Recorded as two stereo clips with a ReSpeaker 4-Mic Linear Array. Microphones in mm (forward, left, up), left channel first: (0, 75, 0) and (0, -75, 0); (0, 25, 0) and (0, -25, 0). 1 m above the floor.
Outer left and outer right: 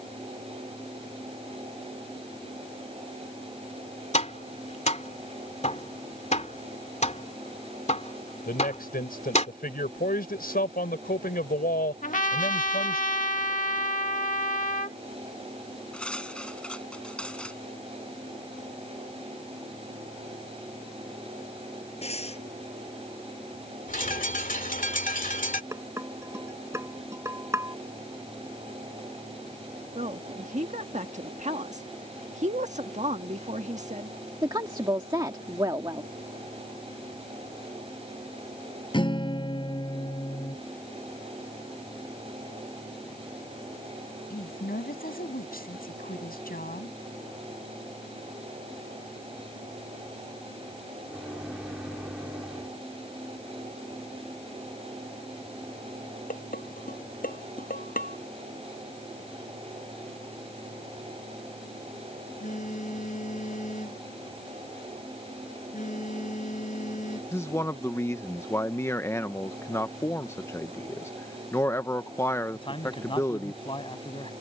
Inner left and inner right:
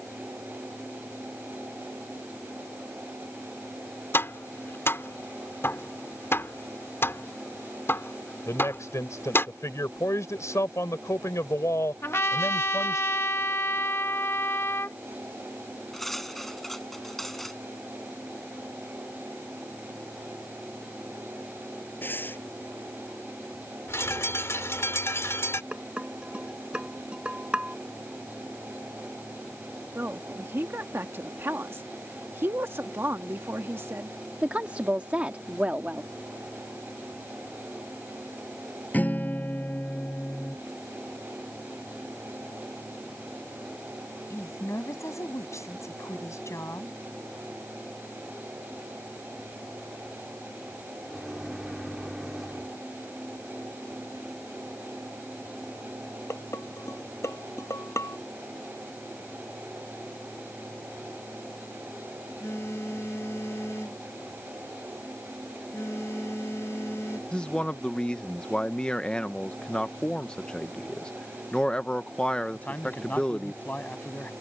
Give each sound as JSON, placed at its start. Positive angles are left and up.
{"t": 4.1, "sound": "tapping", "side_deg": 50}
{"t": 8.5, "sound": "a man speaking", "side_deg": 80}
{"t": 12.0, "sound": "a trumpet", "side_deg": 60}
{"t": 15.9, "sound": "cutlery clinking", "side_deg": 5}
{"t": 22.0, "sound": "breathing", "side_deg": 45}
{"t": 23.9, "sound": "a bird", "side_deg": 65}
{"t": 25.7, "sound": "dishes clattering", "side_deg": -20}
{"t": 29.9, "sound": "a woman speaking", "side_deg": -55}
{"t": 34.4, "sound": "a woman speaking", "side_deg": -25}
{"t": 38.9, "sound": "a guitar", "side_deg": 35}
{"t": 44.3, "sound": "a woman speaking", "side_deg": 75}
{"t": 51.1, "sound": "a microwave", "side_deg": -10}
{"t": 56.3, "sound": "dishes clattering", "side_deg": 75}
{"t": 62.4, "sound": "a phone buzzing", "side_deg": 55}
{"t": 67.3, "sound": "a man speaking", "side_deg": 20}
{"t": 72.5, "sound": "a man speaking", "side_deg": 35}